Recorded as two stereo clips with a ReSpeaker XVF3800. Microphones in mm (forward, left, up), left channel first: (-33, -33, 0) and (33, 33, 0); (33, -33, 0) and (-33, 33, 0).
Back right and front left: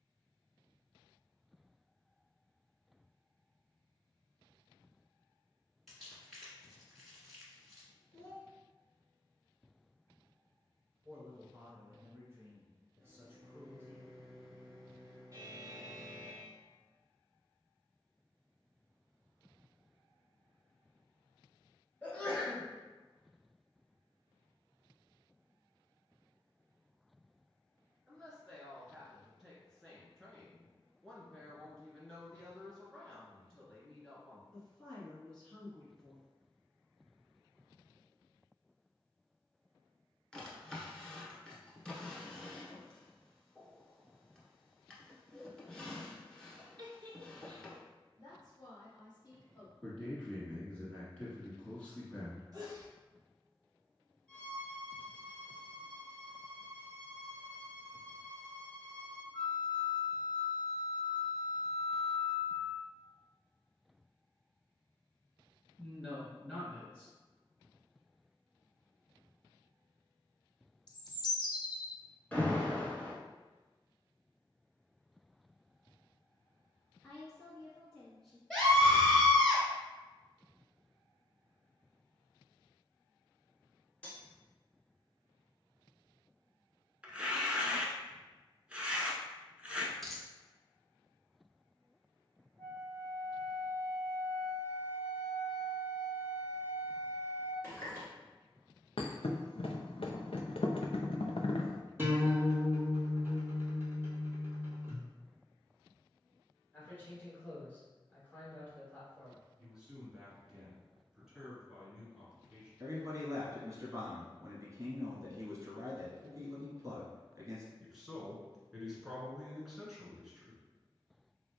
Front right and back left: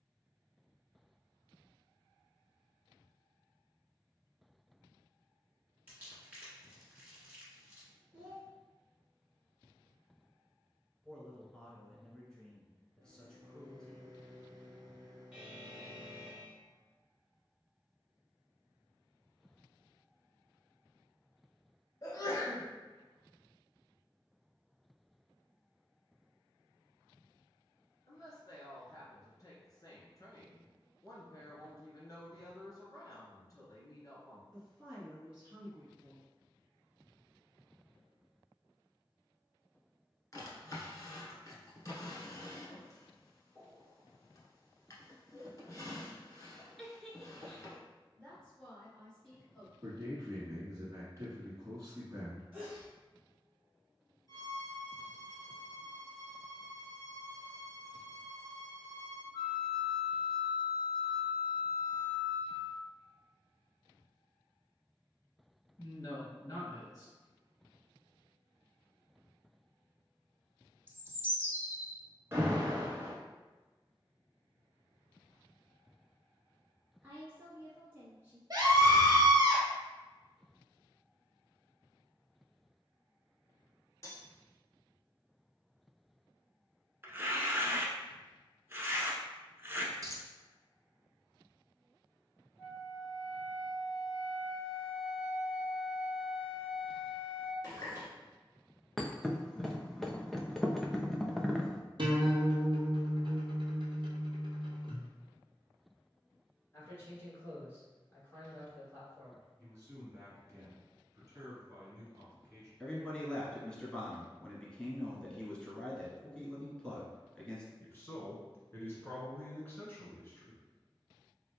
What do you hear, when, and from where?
5.9 s crumpling: 135° left, 1.6 m
8.1 s a child speaking: 165° right, 0.7 m
11.0 s a man speaking: 25° left, 1.2 m
13.0 s a microwave: 145° left, 1.2 m
15.3 s a buzzer: 65° left, 1.5 m
22.0 s a sneeze: 70° right, 1.5 m
28.1 s a woman speaking: 55° right, 1.9 m
34.5 s a woman speaking: straight behind, 1.2 m
40.3 s a drawer: 60° right, 1.1 m
46.8 s a giggle: 40° left, 0.7 m
48.1 s a woman speaking: 125° right, 1.8 m
49.8 s a man speaking: 155° left, 1.3 m
52.5 s a sneeze: 65° left, 1.7 m
54.3 s a violin: 55° right, 1.1 m
59.3 s a flute: 95° right, 1.1 m
65.8 s a man speaking: 65° right, 1.8 m
70.9 s a bird: 160° right, 0.6 m
72.3 s an alarm: 165° left, 1.0 m
77.0 s a woman speaking: 145° left, 1.2 m
78.5 s a scream: 140° left, 1.8 m
84.0 s cutlery clinking: 70° right, 1.0 m
87.0 s tearing paper: 105° left, 0.6 m
90.0 s a dropped coin: 135° left, 0.7 m
92.6 s a flute: 145° right, 1.2 m
97.6 s a running tap: 85° right, 1.4 m
99.0 s a thud: 130° right, 0.7 m
102.0 s a guitar: 110° left, 0.8 m
106.7 s a man speaking: 80° right, 1.9 m
109.6 s a man speaking: 125° left, 1.9 m
112.8 s a man speaking: 30° left, 1.2 m
117.8 s a man speaking: 35° right, 1.2 m